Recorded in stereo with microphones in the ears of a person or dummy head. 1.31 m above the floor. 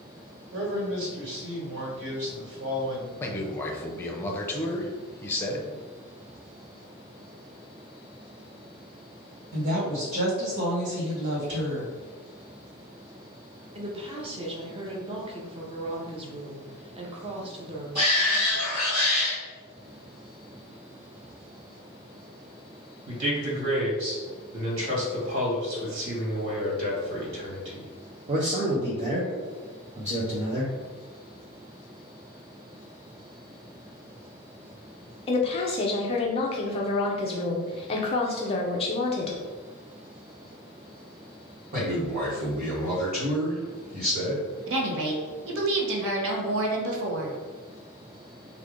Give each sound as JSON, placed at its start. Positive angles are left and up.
{"t": 0.5, "sound": "a man speaking", "side_deg": -65, "distance_m": 1.7}
{"t": 3.2, "sound": "a man speaking", "side_deg": 15, "distance_m": 0.6}
{"t": 9.5, "sound": "a woman speaking", "side_deg": -55, "distance_m": 1.3}
{"t": 13.8, "sound": "a woman speaking", "side_deg": -30, "distance_m": 0.8}
{"t": 17.9, "sound": "a shout", "side_deg": -30, "distance_m": 1.4}
{"t": 23.1, "sound": "a man speaking", "side_deg": -65, "distance_m": 1.9}
{"t": 28.3, "sound": "a man speaking", "side_deg": -30, "distance_m": 0.7}
{"t": 35.3, "sound": "a woman speaking", "side_deg": 30, "distance_m": 0.7}
{"t": 41.7, "sound": "a man speaking", "side_deg": -45, "distance_m": 1.2}
{"t": 44.7, "sound": "a woman speaking", "side_deg": -75, "distance_m": 1.0}